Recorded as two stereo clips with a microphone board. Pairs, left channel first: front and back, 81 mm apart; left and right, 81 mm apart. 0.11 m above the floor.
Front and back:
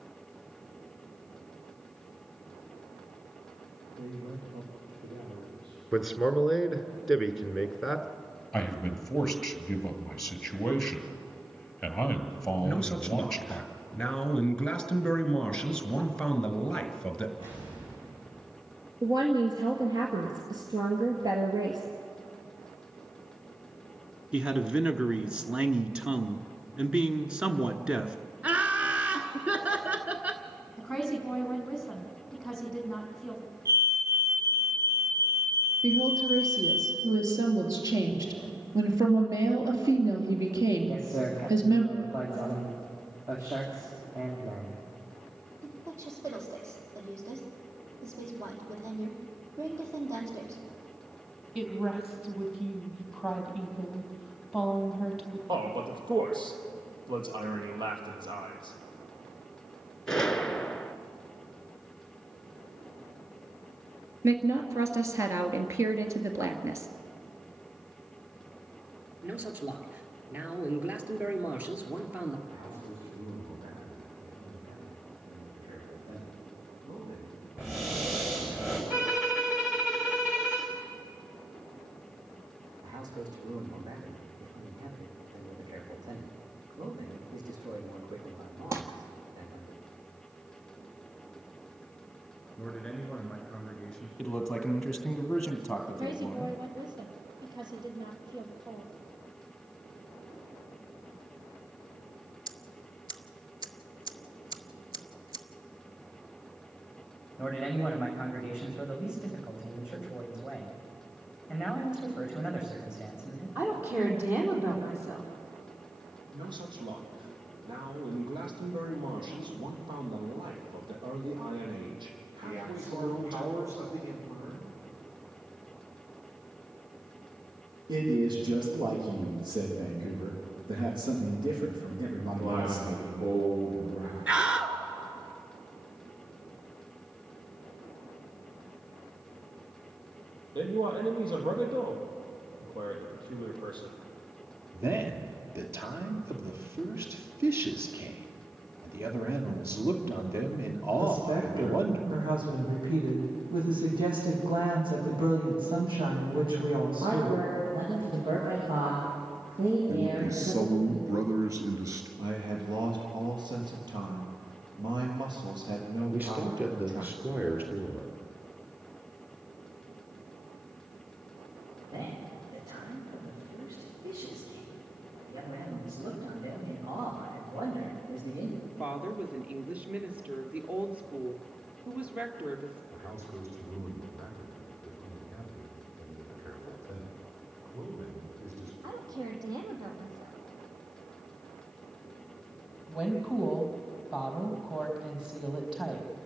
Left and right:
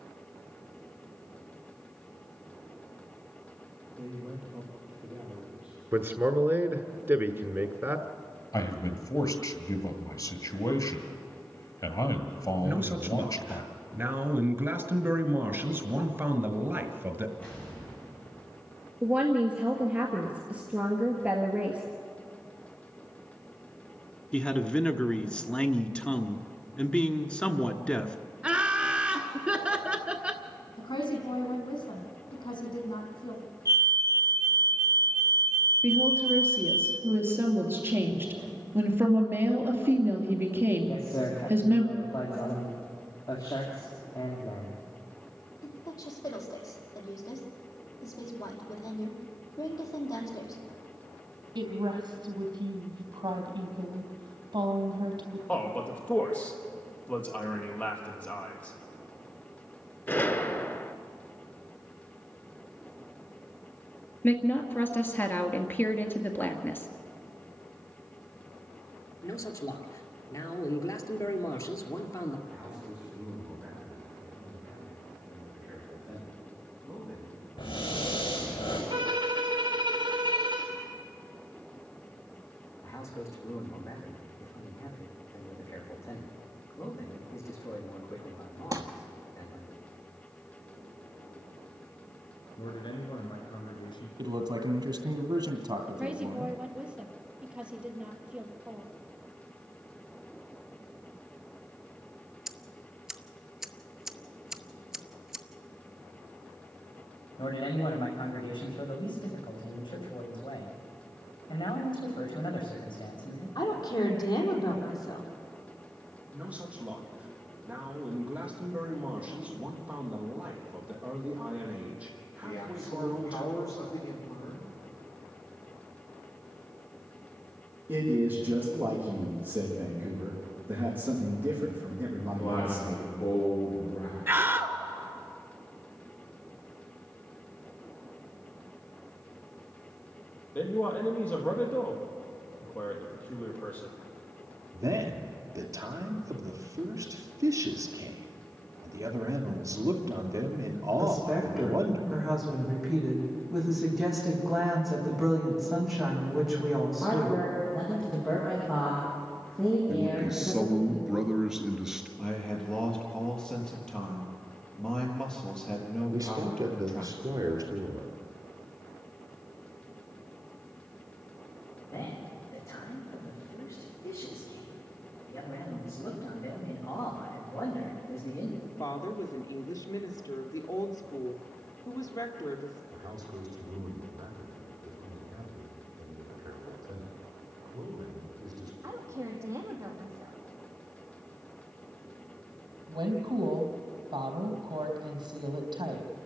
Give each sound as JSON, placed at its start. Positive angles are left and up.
{"t": 4.0, "sound": "a man speaking", "azimuth_deg": -165, "distance_m": 3.5}
{"t": 5.9, "sound": "a man speaking", "azimuth_deg": -90, "distance_m": 1.2}
{"t": 8.5, "sound": "a man speaking", "azimuth_deg": 85, "distance_m": 1.9}
{"t": 12.6, "sound": "a man speaking", "azimuth_deg": -65, "distance_m": 1.5}
{"t": 17.4, "sound": "an explosion", "azimuth_deg": 165, "distance_m": 8.5}
{"t": 19.0, "sound": "a woman speaking", "azimuth_deg": -160, "distance_m": 1.7}
{"t": 24.3, "sound": "a man speaking", "azimuth_deg": 125, "distance_m": 1.1}
{"t": 28.4, "sound": "laughter", "azimuth_deg": -140, "distance_m": 1.1}
{"t": 30.8, "sound": "a woman speaking", "azimuth_deg": 90, "distance_m": 4.5}
{"t": 33.6, "sound": "a fire alarm", "azimuth_deg": 130, "distance_m": 7.5}
{"t": 35.8, "sound": "a woman speaking", "azimuth_deg": -140, "distance_m": 2.5}
{"t": 40.9, "sound": "a man speaking", "azimuth_deg": 125, "distance_m": 3.0}
{"t": 45.6, "sound": "a woman speaking", "azimuth_deg": 125, "distance_m": 5.0}
{"t": 51.5, "sound": "a woman speaking", "azimuth_deg": -90, "distance_m": 3.0}
{"t": 55.5, "sound": "a man speaking", "azimuth_deg": 160, "distance_m": 3.0}
{"t": 60.1, "sound": "a gunshot", "azimuth_deg": 70, "distance_m": 1.1}
{"t": 64.2, "sound": "a woman speaking", "azimuth_deg": 145, "distance_m": 1.7}
{"t": 69.2, "sound": "a man speaking", "azimuth_deg": 115, "distance_m": 2.0}
{"t": 72.5, "sound": "a man speaking", "azimuth_deg": -170, "distance_m": 9.5}
{"t": 77.6, "sound": "breathing", "azimuth_deg": 105, "distance_m": 7.5}
{"t": 78.9, "sound": "a violin", "azimuth_deg": -105, "distance_m": 3.5}
{"t": 82.8, "sound": "a man speaking", "azimuth_deg": 145, "distance_m": 5.5}
{"t": 88.7, "sound": "crumpling", "azimuth_deg": -125, "distance_m": 1.6}
{"t": 92.6, "sound": "a man speaking", "azimuth_deg": 85, "distance_m": 4.0}
{"t": 94.2, "sound": "a man speaking", "azimuth_deg": -85, "distance_m": 2.5}
{"t": 95.9, "sound": "a woman speaking", "azimuth_deg": -165, "distance_m": 3.0}
{"t": 102.5, "sound": "ticking", "azimuth_deg": -170, "distance_m": 0.7}
{"t": 107.4, "sound": "a man speaking", "azimuth_deg": 100, "distance_m": 6.0}
{"t": 113.5, "sound": "a woman speaking", "azimuth_deg": 115, "distance_m": 4.5}
{"t": 116.3, "sound": "a man speaking", "azimuth_deg": -160, "distance_m": 4.5}
{"t": 122.4, "sound": "a man speaking", "azimuth_deg": 135, "distance_m": 8.0}
{"t": 127.9, "sound": "a man speaking", "azimuth_deg": -155, "distance_m": 6.0}
{"t": 132.4, "sound": "a man speaking", "azimuth_deg": 145, "distance_m": 9.0}
{"t": 134.3, "sound": "a scream", "azimuth_deg": -115, "distance_m": 1.6}
{"t": 140.5, "sound": "a man speaking", "azimuth_deg": 155, "distance_m": 3.5}
{"t": 144.7, "sound": "a man speaking", "azimuth_deg": -125, "distance_m": 2.5}
{"t": 151.0, "sound": "a woman speaking", "azimuth_deg": 180, "distance_m": 7.0}
{"t": 157.0, "sound": "a woman speaking", "azimuth_deg": 170, "distance_m": 7.5}
{"t": 159.9, "sound": "a man speaking", "azimuth_deg": -170, "distance_m": 1.5}
{"t": 162.2, "sound": "a man speaking", "azimuth_deg": 170, "distance_m": 3.5}
{"t": 166.1, "sound": "a man speaking", "azimuth_deg": -115, "distance_m": 2.5}
{"t": 171.8, "sound": "a man speaking", "azimuth_deg": 145, "distance_m": 10.0}
{"t": 178.6, "sound": "a woman speaking", "azimuth_deg": 110, "distance_m": 1.9}
{"t": 182.9, "sound": "a man speaking", "azimuth_deg": -120, "distance_m": 5.5}
{"t": 188.8, "sound": "a woman speaking", "azimuth_deg": -140, "distance_m": 3.5}
{"t": 192.9, "sound": "a woman speaking", "azimuth_deg": -95, "distance_m": 4.0}